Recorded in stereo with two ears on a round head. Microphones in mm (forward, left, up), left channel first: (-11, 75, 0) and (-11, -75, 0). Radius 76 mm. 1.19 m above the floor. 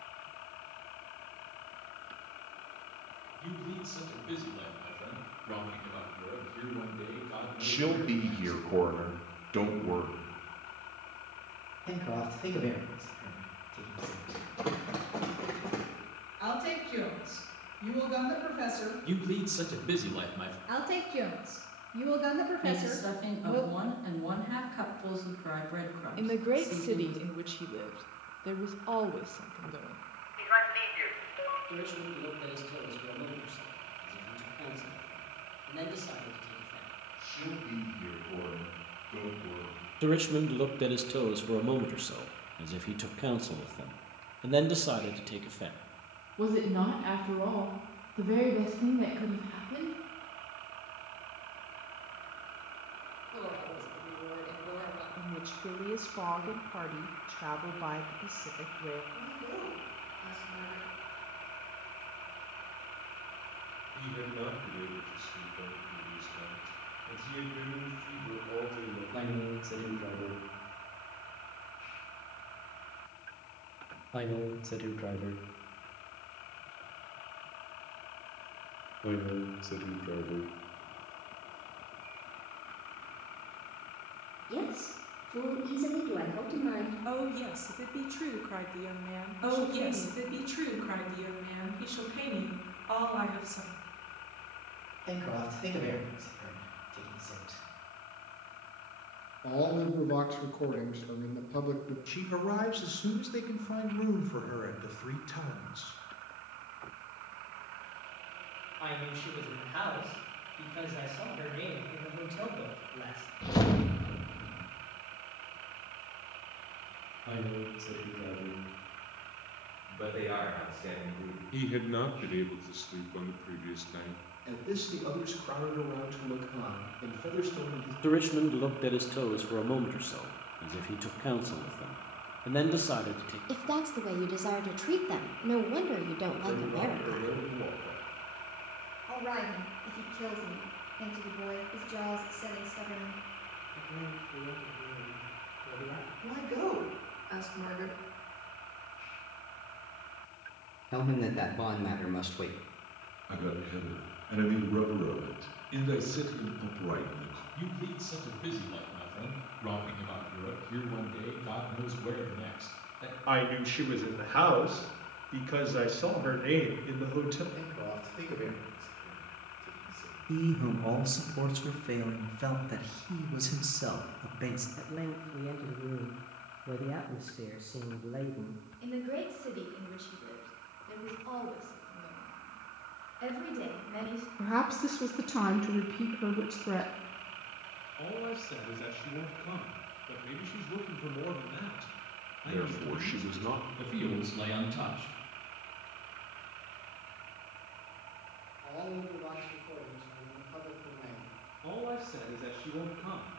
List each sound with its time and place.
3.4 s a man speaking: 80° right, 4.5 m; by 8.6 s 60° right (ahead or behind), 3.5 m
7.6 s a man speaking: 30° right (ahead or behind), 0.9 m
11.8 s a man speaking: 15° left (ahead or behind), 2.5 m
14.0 s running footsteps: 5° right (ahead or behind), 2.5 m; by 15.9 s 15° right (ahead or behind), 2.0 m
16.4 s a woman speaking: 80° right, 4.5 m
19.1 s a man speaking: 40° right (ahead or behind), 1.3 m
20.7 s a woman speaking: 55° right (ahead or behind), 0.6 m
22.6 s a woman speaking: 85° right, 3 m
26.2 s a woman speaking: 30° right (ahead or behind), 0.5 m
30.4 s a man speaking: 65° left (ahead or behind), 1.2 m
31.7 s a man speaking: 70° right (ahead or behind), 2.5 m
37.2 s a man speaking: 75° right (ahead or behind), 4.5 m
40.0 s a man speaking: 35° right (ahead or behind), 0.6 m
46.4 s a woman speaking: 70° right (ahead or behind), 1.0 m
53.3 s a woman speaking: 55° right (ahead or behind), 3 m
55.2 s a woman speaking: 10° right (ahead or behind), 0.5 m
59.1 s a woman speaking: 75° right (ahead or behind), 3.5 m
64.0 s a man speaking: 55° right (ahead or behind), 1.9 m
69.1 s a man speaking: 85° right, 4 m
74.1 s a man speaking: 5° left (ahead or behind), 1.0 m
79.0 s a man speaking: 50° left (ahead or behind), 1.0 m
84.5 s a woman speaking: 10° right (ahead or behind), 2.5 m
87.0 s a woman speaking: 15° right (ahead or behind), 0.7 m
89.4 s a woman speaking: 65° right (ahead or behind), 2 m
95.0 s a man speaking: 50° right (ahead or behind), 3 m
99.4 s a man speaking: 55° left (ahead or behind), 1.1 m
102.1 s a man speaking: 70° left (ahead or behind), 1.0 m
108.8 s a woman speaking: 45° right (ahead or behind), 3 m
113.4 s a whoosh: 20° left (ahead or behind), 0.5 m
117.2 s a man speaking: 65° right (ahead or behind), 3.5 m
119.9 s a man speaking: 75° right (ahead or behind), 4 m
121.5 s a man speaking: 60° left (ahead or behind), 0.8 m
124.5 s a man speaking: 45° right (ahead or behind), 2.5 m
128.0 s a man speaking: 10° left (ahead or behind), 0.7 m
133.5 s a woman speaking: 25° right (ahead or behind), 0.7 m
136.3 s a man speaking: 60° right (ahead or behind), 1.0 m
139.1 s a woman speaking: 10° right (ahead or behind), 1.2 m
143.8 s a man speaking: 30° left (ahead or behind), 1.6 m
146.2 s a woman speaking: 75° right (ahead or behind), 3 m
150.9 s a man speaking: 35° left (ahead or behind), 0.7 m
153.3 s a man speaking: 85° right, 1.8 m
157.6 s a man speaking: 5° left (ahead or behind), 3.5 m
163.3 s a woman speaking: 70° right (ahead or behind), 1.3 m
167.5 s a man speaking: 65° right (ahead or behind), 3.5 m
170.3 s a man speaking: 50° right (ahead or behind), 1.0 m
174.8 s a man speaking: 10° right (ahead or behind), 0.6 m
178.8 s a woman speaking: 65° right (ahead or behind), 1.8 m
184.4 s a woman speaking: 5° left (ahead or behind), 0.5 m
188.0 s a man speaking: 55° left (ahead or behind), 1.6 m
192.5 s a man speaking: 50° right (ahead or behind), 0.9 m
193.8 s a man speaking: 45° right (ahead or behind), 3.5 m
198.6 s a man speaking: 65° right (ahead or behind), 3.5 m
201.6 s a man speaking: 75° right (ahead or behind), 1.2 m